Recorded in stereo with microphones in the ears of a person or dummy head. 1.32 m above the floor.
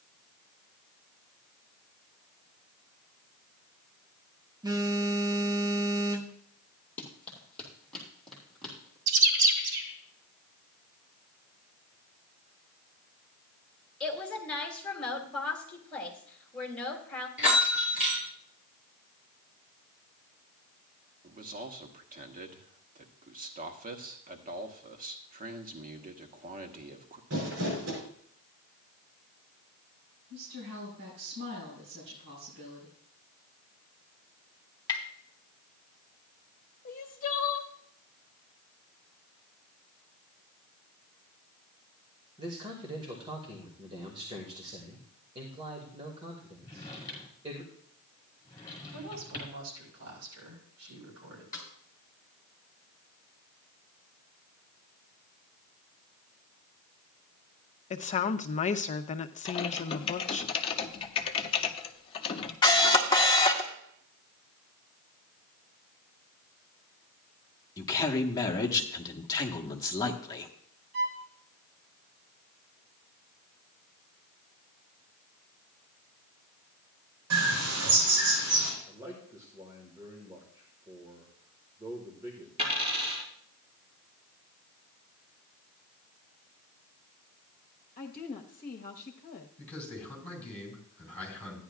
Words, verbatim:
It was a nice, remote, bosky place where no crowd. It was also pretended that Gustavus Adolphus transmuted a quantity of. Mister Halifax smiled at such a possibility. Please don't! This confidential talking, Madame, strange to say, implied no confidence. It... I must put a mustard plaster, she retorted. It sounds nicer than it seems in the book. You carry marriage and entanglements lightly. I like this line very much, for though the bigot... I do not see how she could. Because they hunt my game, and I hunt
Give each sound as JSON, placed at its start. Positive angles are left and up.
{"t": 4.6, "sound": "a phone buzzing", "side_deg": -20, "distance_m": 0.7}
{"t": 7.0, "sound": "running footsteps", "side_deg": 10, "distance_m": 2.5}
{"t": 9.1, "sound": "a bird", "side_deg": -55, "distance_m": 1.7}
{"t": 14.0, "sound": "a woman speaking", "side_deg": 10, "distance_m": 2.5}
{"t": 17.4, "sound": "a bell", "side_deg": -5, "distance_m": 7.0}
{"t": 21.2, "sound": "a man speaking", "side_deg": -40, "distance_m": 0.9}
{"t": 27.3, "sound": "crumpling", "side_deg": -80, "distance_m": 7.0}
{"t": 30.3, "sound": "a woman speaking", "side_deg": -55, "distance_m": 4.5}
{"t": 34.9, "sound": "tapping", "side_deg": 20, "distance_m": 1.4}
{"t": 36.9, "sound": "crying", "side_deg": 40, "distance_m": 1.0}
{"t": 42.4, "sound": "a man speaking", "side_deg": -25, "distance_m": 1.9}
{"t": 46.6, "sound": "a drawer", "side_deg": 20, "distance_m": 3.5}
{"t": 48.9, "sound": "a woman speaking", "side_deg": -70, "distance_m": 5.0}
{"t": 51.5, "sound": "a snare drum", "side_deg": 20, "distance_m": 3.0}
{"t": 57.9, "sound": "a woman speaking", "side_deg": 35, "distance_m": 0.6}
{"t": 59.5, "sound": "typing on a keyboard", "side_deg": 30, "distance_m": 0.9}
{"t": 62.6, "sound": "a camera shutter", "side_deg": 20, "distance_m": 0.9}
{"t": 67.8, "sound": "a man speaking", "side_deg": 20, "distance_m": 1.2}
{"t": 70.9, "sound": "a violin", "side_deg": -70, "distance_m": 1.7}
{"t": 77.3, "sound": "a bird", "side_deg": -75, "distance_m": 6.0}
{"t": 78.9, "sound": "a man speaking", "side_deg": -15, "distance_m": 1.5}
{"t": 82.6, "sound": "a dropped coin", "side_deg": -25, "distance_m": 3.5}
{"t": 88.0, "sound": "a woman speaking", "side_deg": 45, "distance_m": 0.9}
{"t": 89.6, "sound": "a man speaking", "side_deg": 10, "distance_m": 4.5}